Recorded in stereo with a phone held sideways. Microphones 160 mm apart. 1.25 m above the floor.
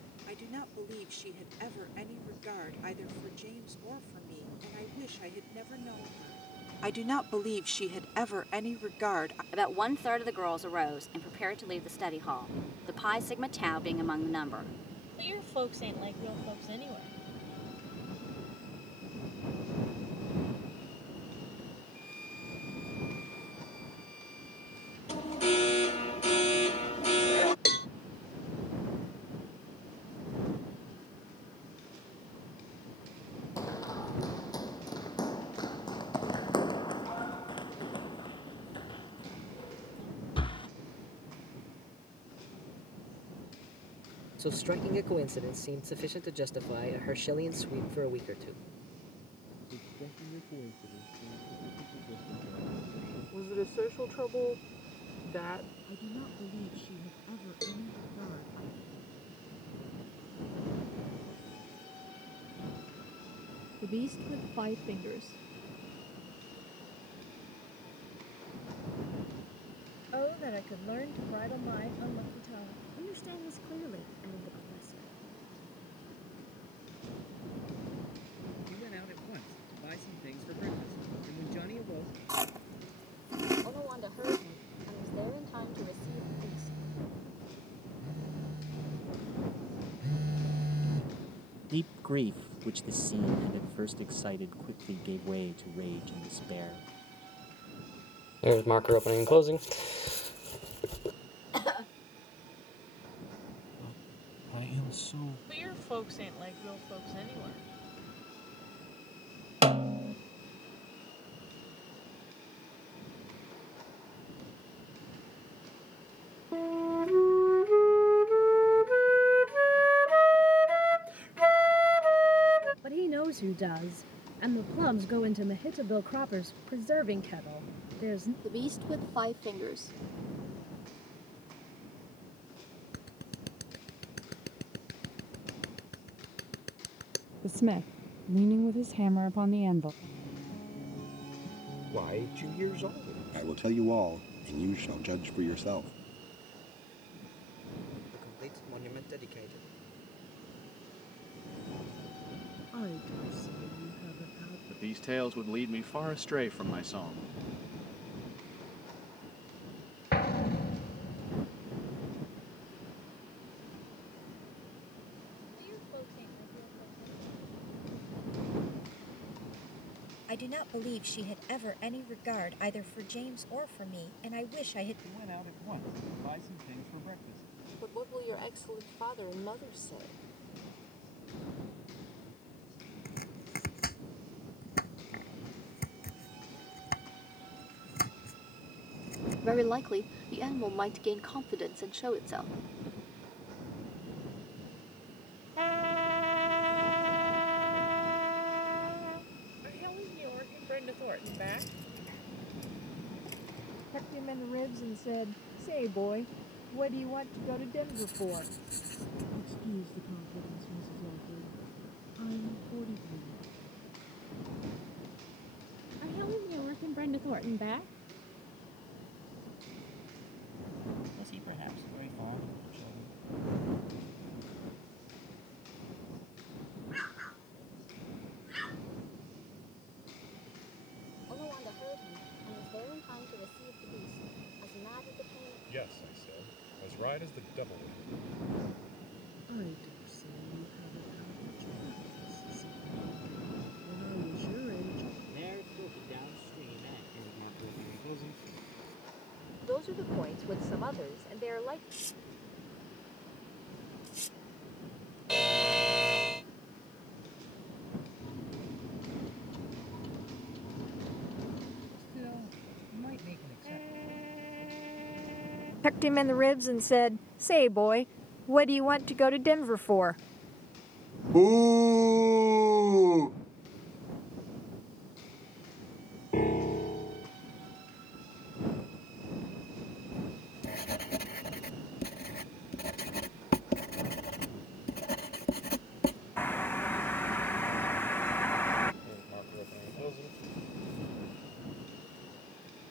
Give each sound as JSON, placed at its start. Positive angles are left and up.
{"t": 0.3, "sound": "a woman speaking", "side_deg": -80}
{"t": 6.8, "sound": "a woman speaking", "side_deg": 5}
{"t": 9.5, "sound": "a woman speaking", "side_deg": 0}
{"t": 15.2, "sound": "a woman speaking", "side_deg": -45}
{"t": 21.9, "sound": "a violin", "side_deg": 5}
{"t": 25.1, "sound": "an alarm", "side_deg": 45}
{"t": 27.6, "sound": "a cowbell", "side_deg": 85}
{"t": 33.6, "sound": "running footsteps", "side_deg": 20}
{"t": 40.4, "sound": "breathing", "side_deg": 30}
{"t": 44.4, "sound": "a man speaking", "side_deg": -80}
{"t": 49.6, "sound": "a man speaking", "side_deg": 65}
{"t": 53.3, "sound": "a woman speaking", "side_deg": 10}
{"t": 55.9, "sound": "a woman speaking", "side_deg": 35}
{"t": 57.6, "sound": "a cowbell", "side_deg": 25}
{"t": 63.8, "sound": "a woman speaking", "side_deg": -50}
{"t": 70.1, "sound": "a woman speaking", "side_deg": 70}
{"t": 73.0, "sound": "a woman speaking", "side_deg": 15}
{"t": 78.7, "sound": "a man speaking", "side_deg": 70}
{"t": 82.3, "sound": "chewing", "side_deg": -20}
{"t": 83.6, "sound": "a woman speaking", "side_deg": -25}
{"t": 86.0, "sound": "a phone buzzing", "side_deg": -85}
{"t": 91.7, "sound": "a man speaking", "side_deg": -30}
{"t": 98.4, "sound": "writing", "side_deg": 40}
{"t": 101.5, "sound": "a cough", "side_deg": 25}
{"t": 103.8, "sound": "a man speaking", "side_deg": 40}
{"t": 105.5, "sound": "a woman speaking", "side_deg": -5}
{"t": 109.6, "sound": "a snare drum", "side_deg": -40}
{"t": 116.5, "sound": "a flute", "side_deg": -10}
{"t": 122.8, "sound": "a woman speaking", "side_deg": -65}
{"t": 128.4, "sound": "a woman speaking", "side_deg": -30}
{"t": 132.9, "sound": "a clap", "side_deg": 85}
{"t": 137.4, "sound": "a woman speaking", "side_deg": -40}
{"t": 140.0, "sound": "a guitar", "side_deg": 50}
{"t": 141.9, "sound": "a man speaking", "side_deg": -50}
{"t": 143.3, "sound": "a man speaking", "side_deg": -50}
{"t": 148.1, "sound": "a man speaking", "side_deg": -85}
{"t": 152.7, "sound": "a woman speaking", "side_deg": 20}
{"t": 154.7, "sound": "a man speaking", "side_deg": -5}
{"t": 160.1, "sound": "an explosion", "side_deg": 80}
{"t": 165.6, "sound": "a woman speaking", "side_deg": 85}
{"t": 170.3, "sound": "a woman speaking", "side_deg": 60}
{"t": 175.0, "sound": "a man speaking", "side_deg": -50}
{"t": 177.8, "sound": "a woman speaking", "side_deg": 30}
{"t": 183.1, "sound": "chopping", "side_deg": 70}
{"t": 189.4, "sound": "a woman speaking", "side_deg": -5}
{"t": 195.6, "sound": "a trumpet", "side_deg": -45}
{"t": 199.6, "sound": "a woman speaking", "side_deg": -85}
{"t": 201.3, "sound": "keys jangling", "side_deg": 20}
{"t": 203.9, "sound": "a woman speaking", "side_deg": 45}
{"t": 207.9, "sound": "writing", "side_deg": 85}
{"t": 209.3, "sound": "a woman speaking", "side_deg": 30}
{"t": 216.0, "sound": "a woman speaking", "side_deg": -70}
{"t": 221.2, "sound": "a man speaking", "side_deg": -45}
{"t": 226.9, "sound": "an explosion", "side_deg": 0}
{"t": 231.3, "sound": "a woman speaking", "side_deg": 30}
{"t": 235.7, "sound": "a man speaking", "side_deg": 65}
{"t": 239.5, "sound": "a woman speaking", "side_deg": -75}
{"t": 245.3, "sound": "a man speaking", "side_deg": -65}
{"t": 247.1, "sound": "writing", "side_deg": 65}
{"t": 249.6, "sound": "a woman speaking", "side_deg": 0}
{"t": 251.9, "sound": "tearing paper", "side_deg": 55}
{"t": 255.3, "sound": "a buzzer", "side_deg": -5}
{"t": 258.2, "sound": "a microwave", "side_deg": 35}
{"t": 262.0, "sound": "a man speaking", "side_deg": -70}
{"t": 263.6, "sound": "a trumpet", "side_deg": -45}
{"t": 265.8, "sound": "a woman speaking", "side_deg": 10}
{"t": 271.3, "sound": "a shout", "side_deg": -20}
{"t": 276.3, "sound": "a piano", "side_deg": 55}
{"t": 280.1, "sound": "writing", "side_deg": 70}
{"t": 286.4, "sound": "a bird", "side_deg": 10}
{"t": 289.0, "sound": "writing", "side_deg": 55}